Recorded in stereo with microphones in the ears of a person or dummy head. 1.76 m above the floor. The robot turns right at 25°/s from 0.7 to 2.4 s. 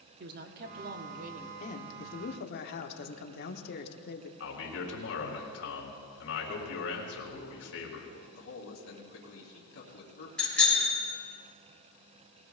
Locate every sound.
0.2 s a woman speaking: 55° right (ahead or behind), 1.3 m; by 1.5 s 40° right (ahead or behind), 1.3 m
1.6 s a man speaking: 40° left (ahead or behind), 1.2 m; by 4.3 s 55° left (ahead or behind), 1.2 m
4.4 s a man speaking: 80° left, 3.5 m
8.3 s a man speaking: 80° left, 3.5 m
10.4 s a bicycle bell: 5° left (ahead or behind), 6.5 m